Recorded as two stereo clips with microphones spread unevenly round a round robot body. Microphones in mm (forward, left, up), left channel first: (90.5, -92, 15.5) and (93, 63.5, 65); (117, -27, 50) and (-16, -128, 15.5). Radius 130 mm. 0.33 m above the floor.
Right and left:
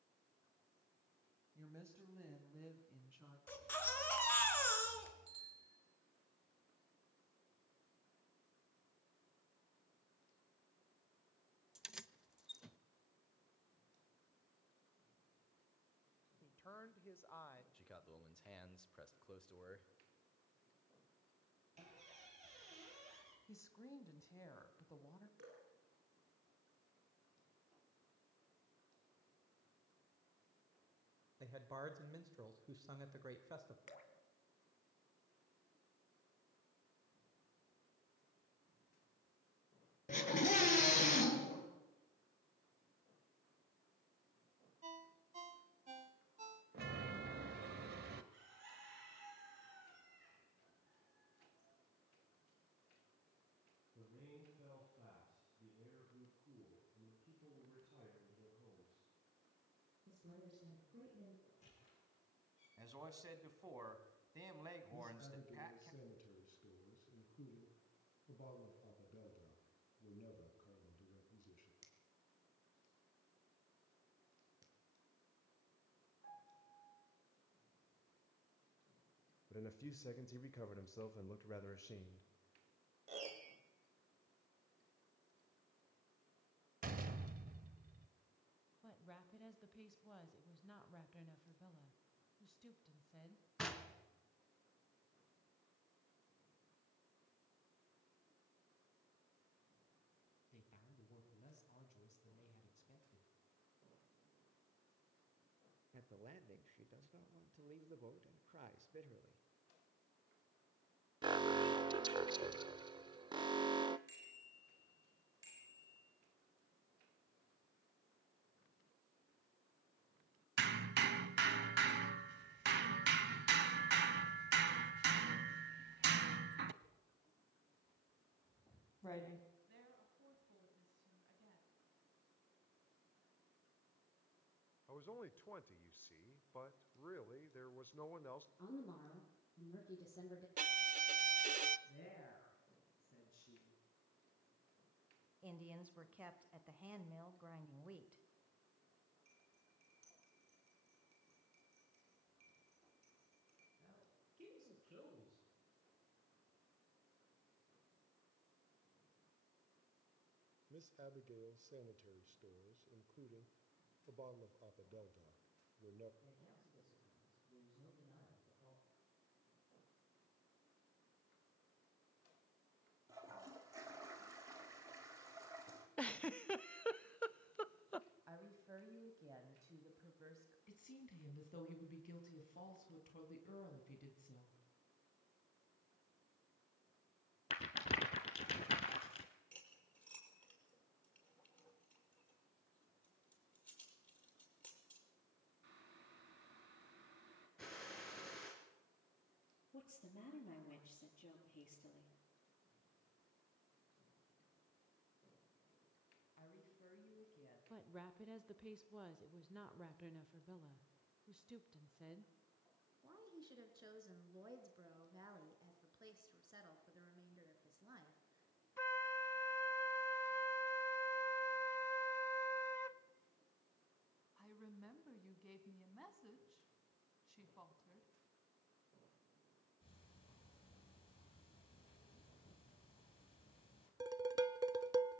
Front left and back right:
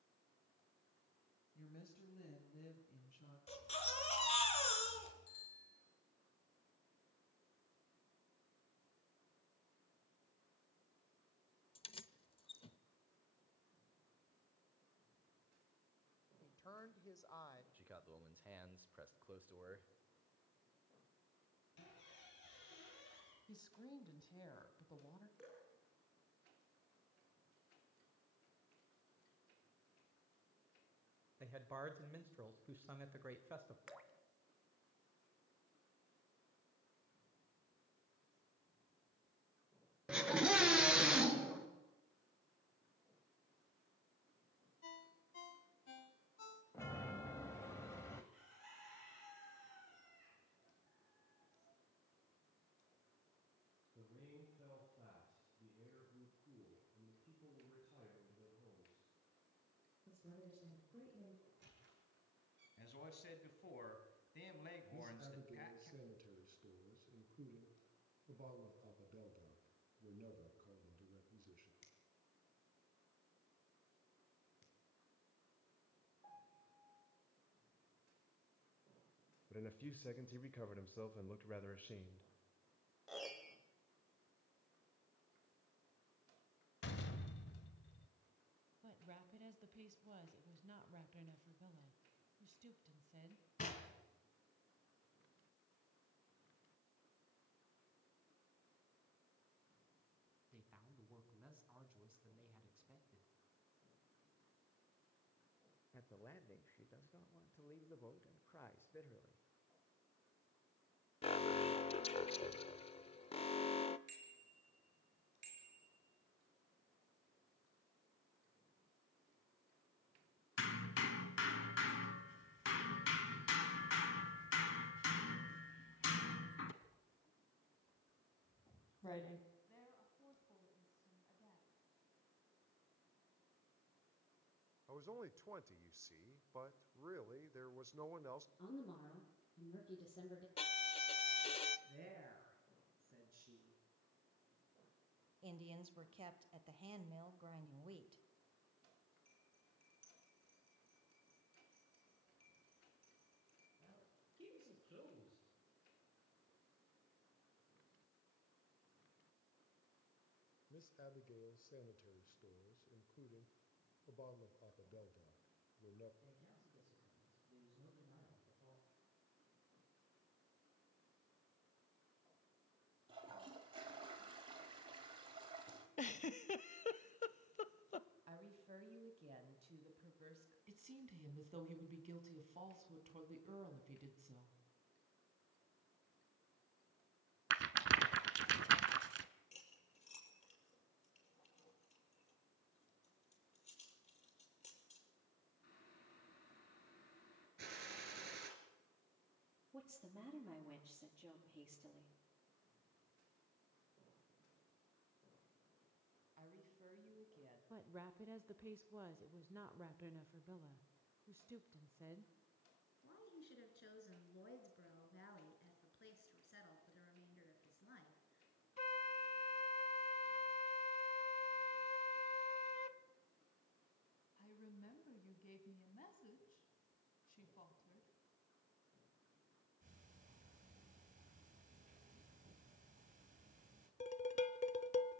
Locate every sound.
1.6 s a woman speaking: 10° left, 2 m; by 3.4 s 5° left, 4.5 m
3.5 s a baby crying: 15° right, 4 m
5.3 s a bicycle bell: 30° left, 6 m
11.8 s keys jangling: 20° right, 0.9 m
16.4 s a woman speaking: 35° right, 1.4 m
17.7 s a man speaking: 115° right, 1.2 m
21.8 s a squeak: 45° left, 7 m
23.5 s a woman speaking: 30° right, 2.5 m
25.4 s dripping: 130° left, 5.5 m
31.4 s a man speaking: 170° left, 1.4 m
33.9 s dripping: 60° right, 2.5 m
40.1 s a scream: 60° right, 5 m
44.8 s a ringtone: 40° left, 1.6 m
46.7 s a chime: 120° left, 1.3 m
48.3 s a bird: 130° left, 5 m
54.0 s a man speaking: 145° left, 8 m
60.1 s a woman speaking: 135° left, 7.5 m
61.5 s a squeak: 150° right, 6.5 m
62.8 s a man speaking: 15° left, 3.5 m
64.9 s a man speaking: 120° right, 4 m
71.8 s a finger snap: 15° left, 3.5 m
76.2 s a piano: 115° left, 5.5 m
79.5 s a man speaking: 50° right, 1.2 m
83.1 s a piano: 140° left, 1.7 m
86.8 s a door slam: 50° left, 1.3 m
88.8 s a woman speaking: 170° right, 1.6 m
93.6 s knocking: 5° right, 3 m
100.5 s a man speaking: 65° right, 3.5 m
105.9 s a man speaking: 125° left, 1.0 m
111.2 s an alarm: 25° left, 0.7 m
114.1 s a bicycle bell: 165° left, 4 m
120.6 s hammering: 75° left, 0.7 m
126.8 s writing: 30° right, 3.5 m
129.7 s a woman speaking: 120° left, 3 m
134.9 s a man speaking: 115° right, 0.9 m
138.6 s a woman speaking: 30° right, 4.5 m
140.6 s a violin: 80° left, 0.7 m
141.9 s a woman speaking: 120° right, 4.5 m
145.4 s a woman speaking: 175° right, 1.2 m
149.2 s cutlery clinking: 155° left, 3 m
153.8 s a man speaking: 145° left, 7.5 m
160.7 s a man speaking: 50° left, 1.3 m
166.2 s a man speaking: 160° left, 9.5 m
173.1 s a toilet flushing: 170° left, 1.4 m
176.0 s a giggle: 15° right, 0.7 m
178.3 s a woman speaking: 170° left, 2 m
180.7 s a woman speaking: 105° right, 4 m
187.5 s a rattle: 160° right, 0.8 m
189.5 s cutlery clinking: 10° right, 6 m
195.6 s boiling: 90° left, 3 m
197.6 s a gunshot: 175° right, 2.5 m
199.7 s a woman speaking: 60° right, 7.5 m
206.4 s a woman speaking: 110° right, 3.5 m
207.7 s a woman speaking: 155° right, 1.0 m
213.0 s a woman speaking: 20° left, 4 m
218.8 s a flute: 15° right, 1.0 m
224.4 s a woman speaking: 5° right, 2.5 m
229.8 s ticking: 130° right, 2.5 m
234.0 s dishes clattering: 10° left, 0.9 m